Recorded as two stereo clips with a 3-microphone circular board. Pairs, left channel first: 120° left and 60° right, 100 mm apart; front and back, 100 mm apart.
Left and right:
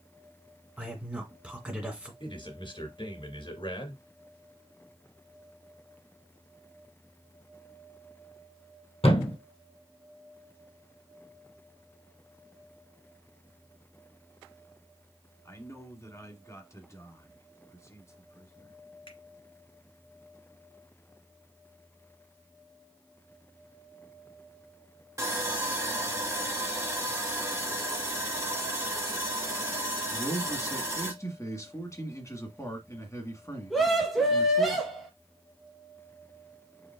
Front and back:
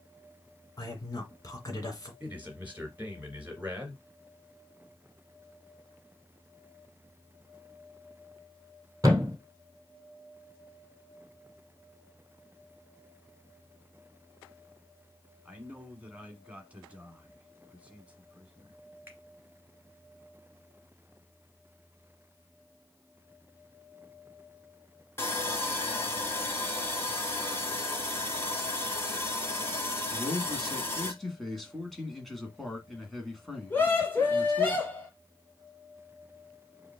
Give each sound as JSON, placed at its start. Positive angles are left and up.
{"t": 0.8, "sound": "a man speaking", "azimuth_deg": 10, "distance_m": 1.9}
{"t": 2.2, "sound": "a man speaking", "azimuth_deg": 110, "distance_m": 2.5}
{"t": 9.0, "sound": "a thud", "azimuth_deg": 125, "distance_m": 2.5}
{"t": 15.4, "sound": "a man speaking", "azimuth_deg": 120, "distance_m": 1.3}
{"t": 19.1, "sound": "a finger snap", "azimuth_deg": 115, "distance_m": 1.9}
{"t": 25.2, "sound": "sawing", "azimuth_deg": -40, "distance_m": 1.5}
{"t": 30.1, "sound": "a man speaking", "azimuth_deg": 90, "distance_m": 1.6}
{"t": 33.7, "sound": "a scream", "azimuth_deg": 35, "distance_m": 1.2}